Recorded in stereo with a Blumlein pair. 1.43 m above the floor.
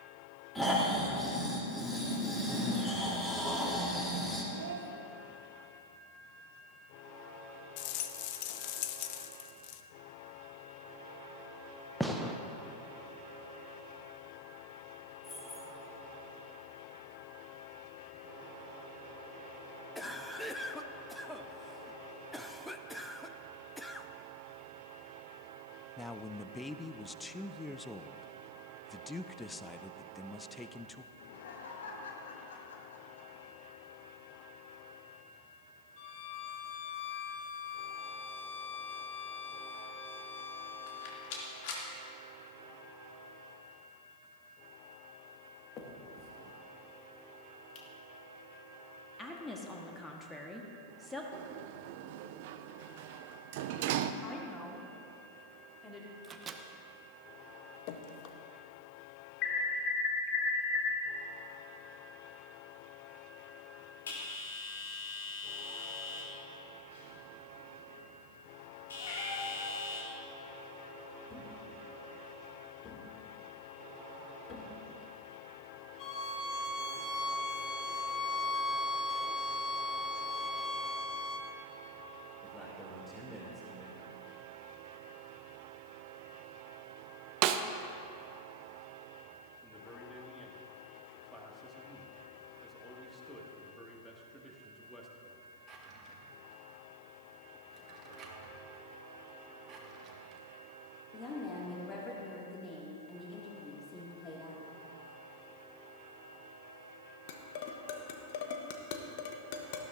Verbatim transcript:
Now, when the baby was two years old, the Duke decided that they must take him to... Agnes, on the contrary, self... I know. And it... The young man made a reverent note of the name, and the interview seemed played out.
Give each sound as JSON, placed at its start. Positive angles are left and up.
{"t": 0.6, "sound": "snoring", "azimuth_deg": 10, "distance_m": 3.5}
{"t": 4.5, "sound": "a child speaking", "azimuth_deg": -65, "distance_m": 1.0}
{"t": 7.8, "sound": "a rattle", "azimuth_deg": 45, "distance_m": 0.6}
{"t": 12.0, "sound": "a gunshot", "azimuth_deg": 0, "distance_m": 1.0}
{"t": 15.2, "sound": "keys jangling", "azimuth_deg": 20, "distance_m": 4.0}
{"t": 19.9, "sound": "a cough", "azimuth_deg": 5, "distance_m": 0.6}
{"t": 26.0, "sound": "a man speaking", "azimuth_deg": 10, "distance_m": 0.5}
{"t": 31.1, "sound": "laughter", "azimuth_deg": 65, "distance_m": 1.4}
{"t": 36.0, "sound": "a violin", "azimuth_deg": 55, "distance_m": 1.2}
{"t": 40.9, "sound": "a rattle", "azimuth_deg": 45, "distance_m": 2.5}
{"t": 45.8, "sound": "a finger snap", "azimuth_deg": 35, "distance_m": 1.9}
{"t": 49.2, "sound": "a woman speaking", "azimuth_deg": 10, "distance_m": 1.4}
{"t": 51.3, "sound": "a sliding door", "azimuth_deg": -50, "distance_m": 0.6}
{"t": 54.2, "sound": "a woman speaking", "azimuth_deg": 15, "distance_m": 2.5}
{"t": 56.2, "sound": "a microwave", "azimuth_deg": -25, "distance_m": 0.9}
{"t": 57.9, "sound": "dripping", "azimuth_deg": 45, "distance_m": 0.9}
{"t": 59.4, "sound": "an alarm", "azimuth_deg": 35, "distance_m": 1.8}
{"t": 64.1, "sound": "a bell", "azimuth_deg": 65, "distance_m": 4.0}
{"t": 69.0, "sound": "a cat meowing", "azimuth_deg": 55, "distance_m": 2.5}
{"t": 71.3, "sound": "a thud", "azimuth_deg": 20, "distance_m": 2.0}
{"t": 76.0, "sound": "a violin", "azimuth_deg": 35, "distance_m": 2.5}
{"t": 82.4, "sound": "a man speaking", "azimuth_deg": 15, "distance_m": 3.0}
{"t": 87.4, "sound": "a snare drum", "azimuth_deg": -40, "distance_m": 0.7}
{"t": 89.6, "sound": "a man speaking", "azimuth_deg": 0, "distance_m": 2.0}
{"t": 95.7, "sound": "a drawer", "azimuth_deg": -30, "distance_m": 1.7}
{"t": 101.1, "sound": "a woman speaking", "azimuth_deg": 20, "distance_m": 2.5}
{"t": 107.3, "sound": "dishes clattering", "azimuth_deg": 50, "distance_m": 1.1}